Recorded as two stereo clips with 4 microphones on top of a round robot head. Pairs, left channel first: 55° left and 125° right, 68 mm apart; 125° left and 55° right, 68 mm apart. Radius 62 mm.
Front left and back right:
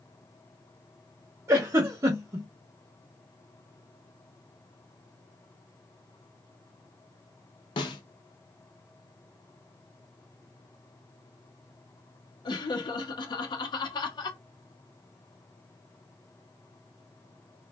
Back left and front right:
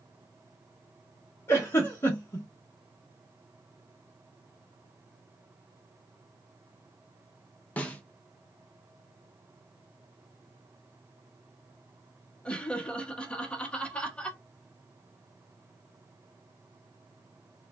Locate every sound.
1.5 s a giggle: 175° right, 1.0 m
7.8 s a snare drum: 55° left, 0.5 m
12.4 s laughter: 50° left, 0.7 m